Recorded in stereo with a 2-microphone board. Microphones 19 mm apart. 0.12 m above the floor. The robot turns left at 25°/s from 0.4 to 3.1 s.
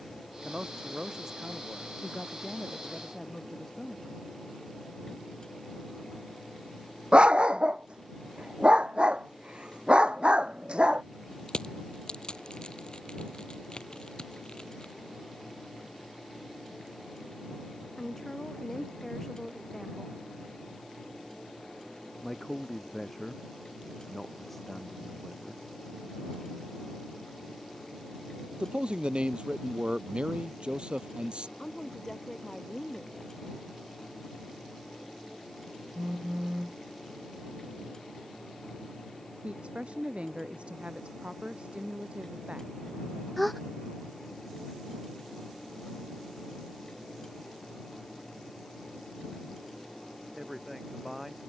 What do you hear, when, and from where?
0.5 s a man speaking: 130° right; by 1.9 s 165° right
2.0 s a woman speaking: 5° right (ahead or behind); by 4.2 s 20° left (ahead or behind)
7.1 s a dog barking: 65° right (ahead or behind)
11.5 s crushing: 50° left (ahead or behind)
18.0 s a woman speaking: 25° left (ahead or behind)
22.2 s a man speaking: 10° left (ahead or behind)
28.6 s a man speaking: 65° right (ahead or behind)
31.6 s a woman speaking: 25° left (ahead or behind)
36.0 s a phone buzzing: 45° right (ahead or behind)
39.4 s a woman speaking: 75° right (ahead or behind)
43.4 s a gasp: centre (ahead or behind)
50.3 s a man speaking: 5° right (ahead or behind)